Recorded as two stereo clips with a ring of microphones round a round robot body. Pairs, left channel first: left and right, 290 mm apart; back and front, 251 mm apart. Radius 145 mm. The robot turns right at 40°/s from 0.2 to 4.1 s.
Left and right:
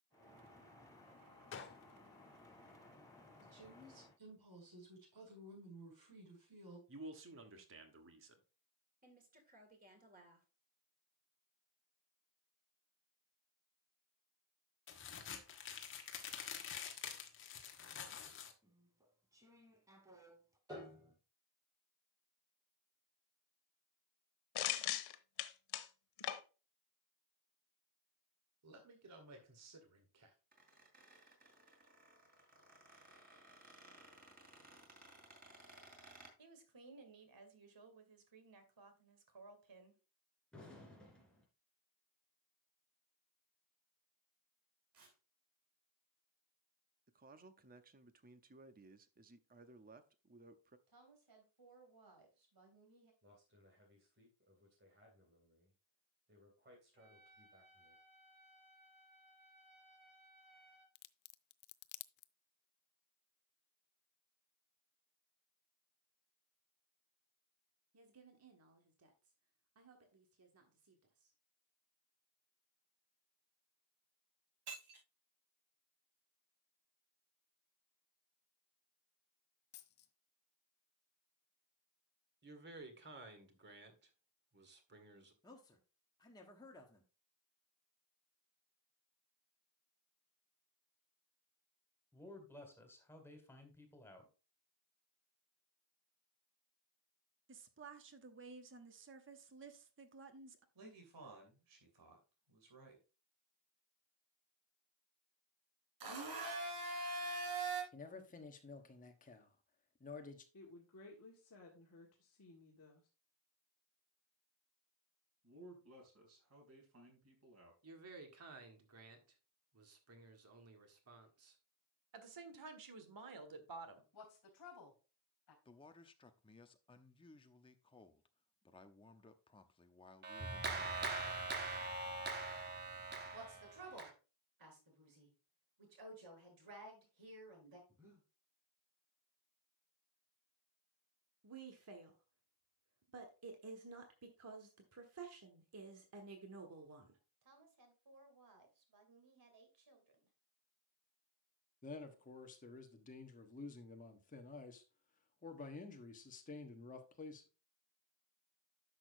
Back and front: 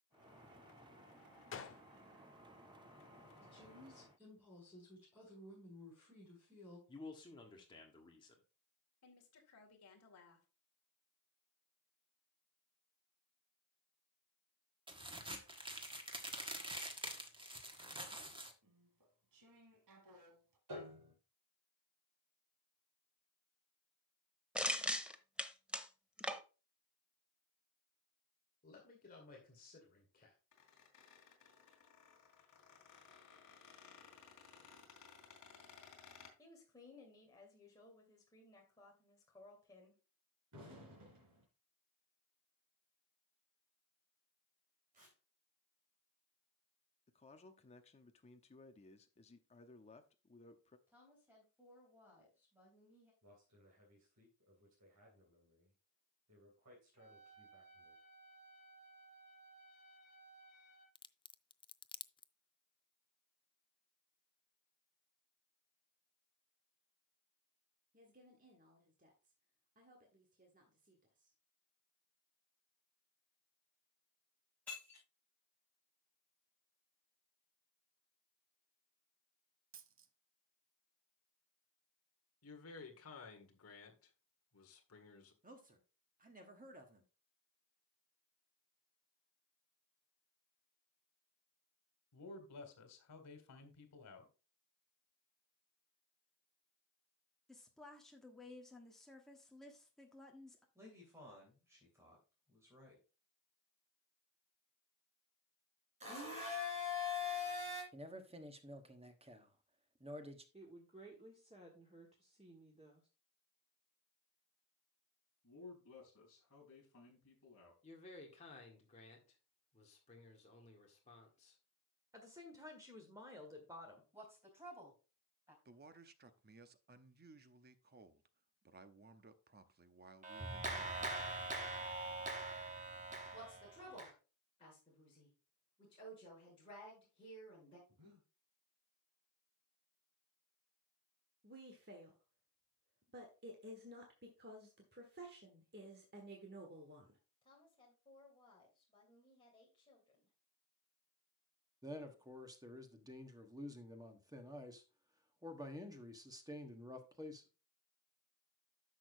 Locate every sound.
1.5 s a gunshot: 140° left, 1.0 m; by 1.8 s 150° left, 1.0 m
3.4 s a woman speaking: 115° right, 6 m; by 6.8 s 90° right, 6 m
6.9 s a man speaking: 110° right, 1.5 m
9.0 s a woman speaking: 150° right, 2.5 m
14.9 s a crack: 65° left, 1.5 m
18.6 s chewing: 10° right, 1.4 m
20.7 s a piano: 10° right, 5.5 m
24.6 s crushing: 85° left, 1.0 m
28.6 s a man speaking: 120° right, 2 m
30.5 s a squeak: 150° right, 2.5 m
36.4 s a woman speaking: 100° right, 2 m
40.5 s an explosion: 5° left, 3 m
44.9 s tearing paper: 65° right, 3 m
47.1 s a man speaking: 130° right, 0.8 m
50.9 s a woman speaking: 85° right, 3.5 m
53.2 s a man speaking: 35° right, 3 m
57.0 s a trumpet: 110° right, 5.5 m
61.0 s a crack: 105° left, 0.5 m
67.9 s a woman speaking: 60° right, 1.5 m
74.7 s breaking glass: 95° right, 5 m
79.7 s a dropped coin: 35° left, 0.9 m
82.4 s a man speaking: 145° right, 1.8 m
85.4 s a man speaking: 20° left, 1.4 m
92.1 s a man speaking: 170° left, 2.0 m
97.5 s a woman speaking: 90° right, 1.1 m
100.8 s a man speaking: 80° right, 3 m
106.0 s a blender: 70° right, 3 m
107.9 s a man speaking: 50° left, 1.2 m
110.5 s a woman speaking: 60° left, 1.9 m
115.4 s a man speaking: 130° right, 4 m
117.8 s a man speaking: 115° right, 1.9 m
122.1 s a woman speaking: 80° right, 1.6 m
124.1 s a woman speaking: 65° left, 3.5 m
125.7 s a man speaking: 25° left, 0.8 m
130.2 s a clap: 50° right, 1.2 m
133.3 s a woman speaking: 105° right, 7 m
137.9 s breathing: 5° right, 4 m
141.4 s a woman speaking: 55° right, 1.3 m
147.4 s a woman speaking: 105° right, 2.5 m
151.8 s a man speaking: 60° left, 1.3 m